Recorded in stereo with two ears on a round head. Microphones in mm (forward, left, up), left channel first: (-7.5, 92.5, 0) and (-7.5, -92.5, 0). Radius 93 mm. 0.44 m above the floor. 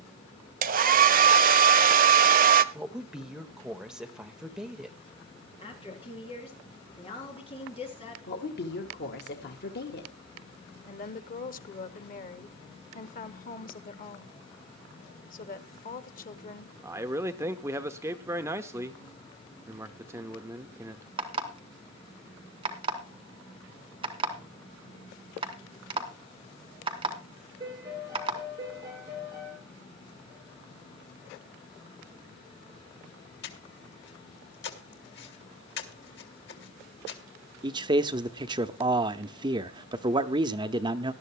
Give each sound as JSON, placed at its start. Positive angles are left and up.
{"t": 0.6, "sound": "a hair dryer", "side_deg": -45, "distance_m": 0.8}
{"t": 2.7, "sound": "a woman speaking", "side_deg": -5, "distance_m": 1.3}
{"t": 5.6, "sound": "a woman speaking", "side_deg": 25, "distance_m": 4.5}
{"t": 8.3, "sound": "a woman speaking", "side_deg": 55, "distance_m": 1.7}
{"t": 10.9, "sound": "a woman speaking", "side_deg": 45, "distance_m": 1.3}
{"t": 16.8, "sound": "a man speaking", "side_deg": -15, "distance_m": 0.8}
{"t": 21.2, "sound": "an alarm clock", "side_deg": -25, "distance_m": 1.8}
{"t": 27.6, "sound": "a piano", "side_deg": -20, "distance_m": 8.5}
{"t": 33.4, "sound": "breathing", "side_deg": 55, "distance_m": 2.5}
{"t": 37.6, "sound": "a man speaking", "side_deg": -20, "distance_m": 0.7}